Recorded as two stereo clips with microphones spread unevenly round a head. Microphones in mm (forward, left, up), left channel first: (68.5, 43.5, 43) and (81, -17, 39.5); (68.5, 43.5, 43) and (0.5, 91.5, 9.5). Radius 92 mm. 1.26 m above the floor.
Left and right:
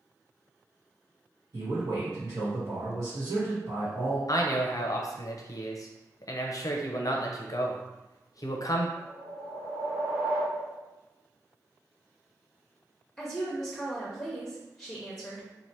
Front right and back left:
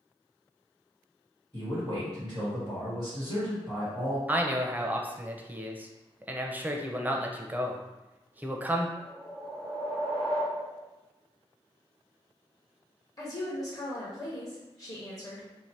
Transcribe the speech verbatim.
He would wait until the bar was deserted by all... I know how obstinate he is, and I'm sure he will not let you go. He will come... As you and Miss Carlisle please, she answered.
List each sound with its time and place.
1.5 s a man speaking: 130° right, 1.5 m
4.3 s a man speaking: 70° left, 0.5 m
9.0 s a whoosh: 125° right, 1.6 m
13.2 s a woman speaking: 20° left, 0.9 m